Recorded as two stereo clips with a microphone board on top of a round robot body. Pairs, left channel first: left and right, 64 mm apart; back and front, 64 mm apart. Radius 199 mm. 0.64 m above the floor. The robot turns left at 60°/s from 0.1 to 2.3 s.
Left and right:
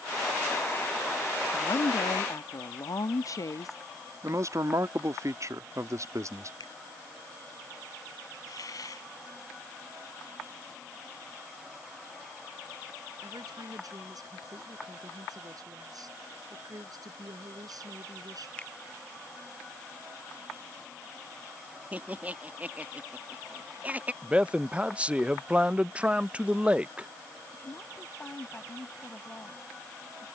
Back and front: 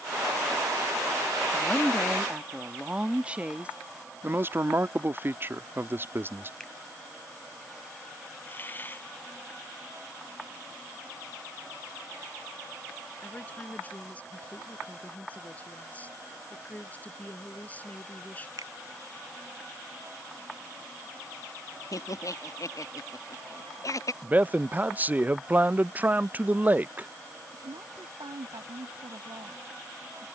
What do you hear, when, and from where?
1.5 s a woman speaking: 115° left; by 3.8 s 70° left
4.2 s a man speaking: 55° right
6.6 s a finger snap: 95° left
8.5 s a hiss: 120° left
13.2 s a woman speaking: 115° right
18.6 s a finger snap: 15° left
21.9 s laughter: 155° right
24.2 s a man speaking: 35° right
27.5 s a woman speaking: 20° left